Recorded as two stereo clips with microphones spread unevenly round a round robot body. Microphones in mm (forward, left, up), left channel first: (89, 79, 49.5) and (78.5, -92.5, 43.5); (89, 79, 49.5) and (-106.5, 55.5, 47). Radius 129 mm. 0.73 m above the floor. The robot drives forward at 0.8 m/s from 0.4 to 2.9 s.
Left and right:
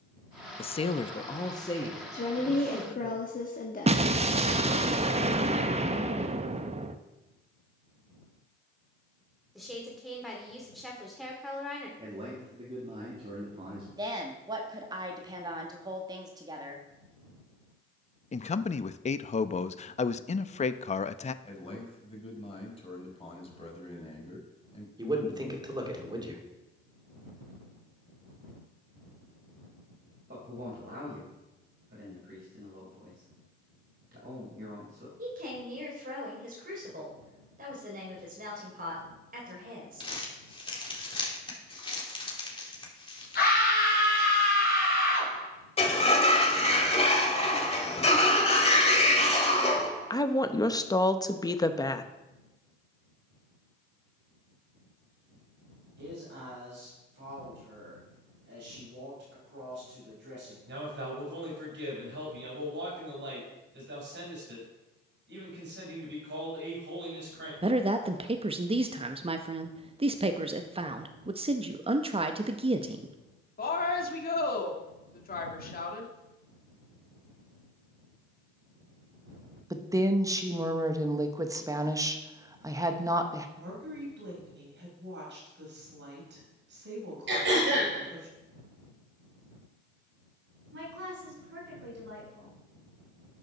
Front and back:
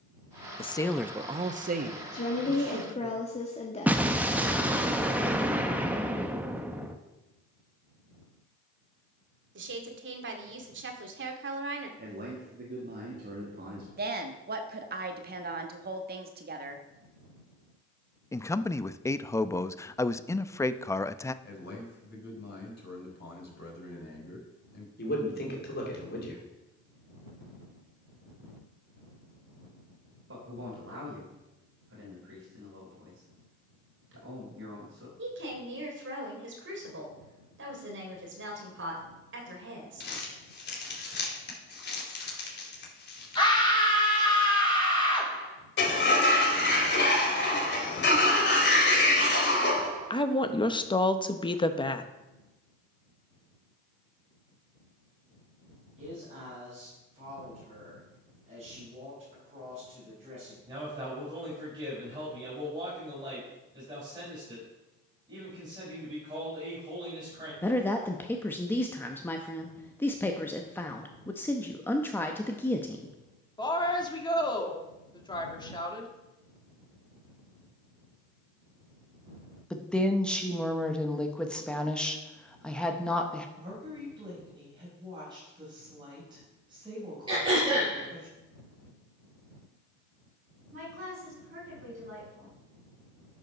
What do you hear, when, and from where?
0.6 s a man speaking: 45° left, 0.6 m; by 3.1 s 170° left, 1.7 m
2.1 s a woman speaking: 40° left, 1.6 m; by 4.0 s 60° left, 1.3 m
3.9 s an explosion: 95° right, 0.7 m
9.6 s a woman speaking: 175° left, 1.7 m
12.0 s a man speaking: 145° right, 1.9 m
14.0 s a woman speaking: 155° right, 1.2 m
18.3 s a man speaking: 75° left, 0.5 m
21.4 s a man speaking: 35° left, 4 m
25.0 s a man speaking: 30° right, 2.5 m
30.3 s a man speaking: 140° right, 4.5 m
35.2 s a woman speaking: 145° right, 3 m
40.0 s crumpling: 30° left, 2.5 m
43.4 s a scream: 70° left, 3.5 m
45.8 s a sliding door: 35° left, 1.7 m
50.1 s a woman speaking: 40° left, 0.8 m
56.0 s a man speaking: 110° right, 5.5 m
60.7 s a man speaking: 100° right, 5.5 m
67.6 s a woman speaking: 65° right, 0.7 m
73.6 s a woman speaking: 70° left, 2 m
79.7 s a woman speaking: 75° right, 1.0 m
83.6 s a woman speaking: 100° right, 4 m
87.3 s throat clearing: 100° right, 5.5 m
90.7 s a woman speaking: 115° right, 6 m